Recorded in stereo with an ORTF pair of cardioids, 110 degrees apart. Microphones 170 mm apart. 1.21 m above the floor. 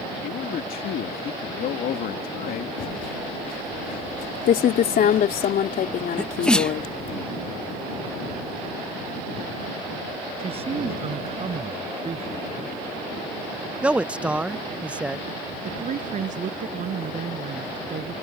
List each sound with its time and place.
0.2 s a man speaking: 65° left
2.8 s typing on a keyboard: 60° left
6.2 s a sneeze: 5° left
10.4 s a man speaking: 35° right
13.8 s a man speaking: 5° right
15.6 s a woman speaking: 45° right